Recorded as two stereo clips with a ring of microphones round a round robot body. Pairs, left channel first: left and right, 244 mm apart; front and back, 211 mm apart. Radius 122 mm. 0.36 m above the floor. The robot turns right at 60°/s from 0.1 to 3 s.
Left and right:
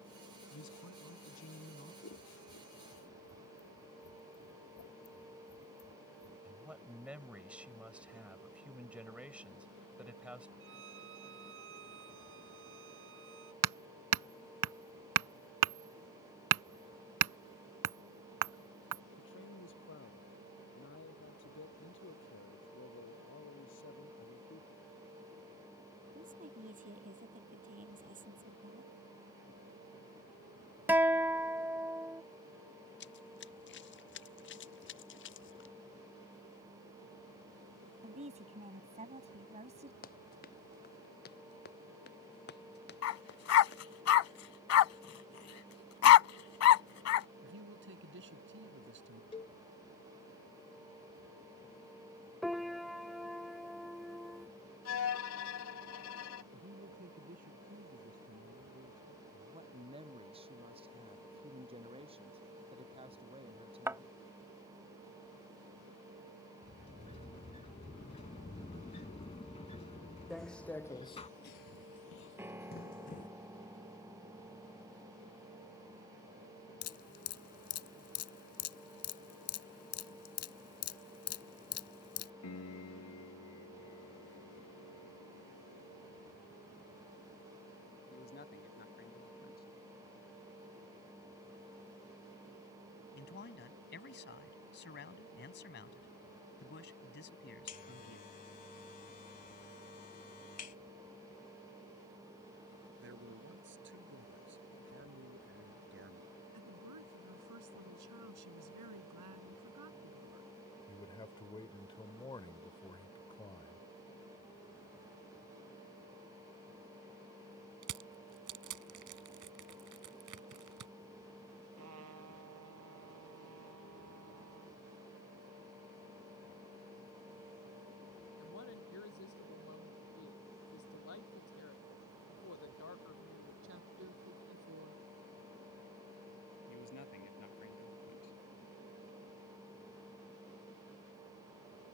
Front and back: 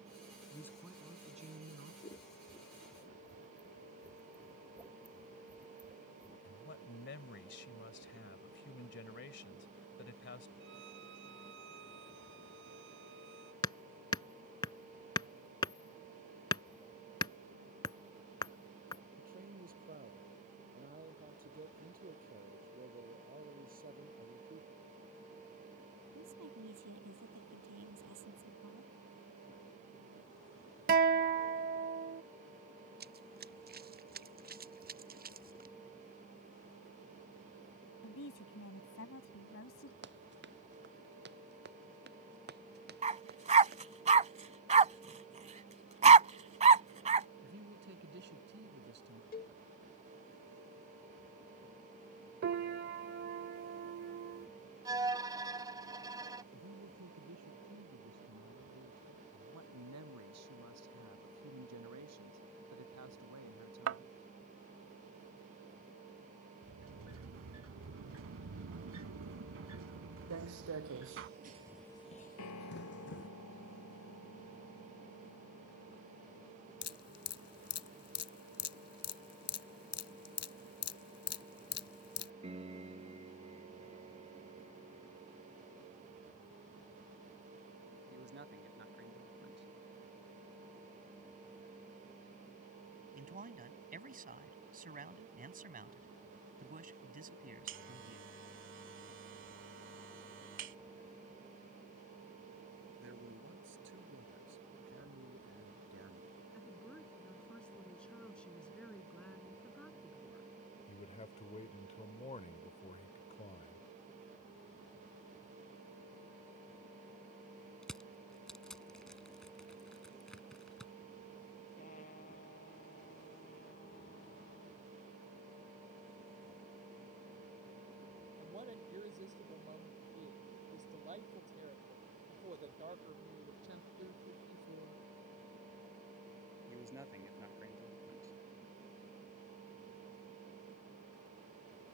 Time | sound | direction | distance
0.5 | a man speaking | 70° left | ?
2.0 | scissors | 50° left | ?
6.5 | a man speaking | 5° right | ?
10.6 | a violin | 130° right | ?
13.6 | hammering | 75° right | ?
19.2 | a man speaking | 135° left | ?
26.1 | a woman speaking | 150° right | ?
30.9 | a guitar | 170° right | ?
33.0 | running footsteps | 140° left | ?
38.0 | a woman speaking | 30° right | ?
40.0 | running footsteps | 145° left | ?
43.0 | a dog barking | 120° left | ?
47.4 | a man speaking | 130° right | ?
49.3 | a cowbell | 30° left | ?
52.4 | a piano | straight behind | ?
54.9 | a violin | 110° left | ?
56.5 | a man speaking | 150° right | ?
59.3 | a man speaking | 160° right | ?
63.9 | a thud | 170° right | ?
66.6 | a sliding door | 160° left | ?
70.3 | footsteps | straight behind | ?
72.4 | a piano | 10° right | ?
76.8 | dripping | 40° left | ?
82.4 | a piano | 120° left | ?
88.1 | a man speaking | 145° left | ?
93.2 | a man speaking | 135° left | ?
97.7 | a buzzer | 150° left | ?
103.0 | a man speaking | 135° right | ?
106.5 | a woman speaking | 85° right | ?
110.9 | a man speaking | 30° left | ?
117.8 | crushing | 85° right | ?
121.8 | a trumpet | 60° right | ?
128.4 | a woman speaking | 125° left | ?
133.6 | a woman speaking | 130° right | ?
136.7 | a man speaking | 105° left | ?